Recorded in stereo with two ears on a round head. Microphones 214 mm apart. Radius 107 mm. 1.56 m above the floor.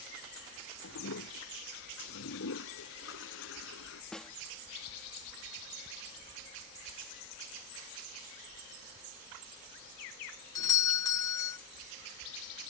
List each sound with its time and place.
0.8 s a toilet flushing: 55° left (ahead or behind)
4.1 s a snare drum: 5° left (ahead or behind)
10.6 s a doorbell: 15° left (ahead or behind)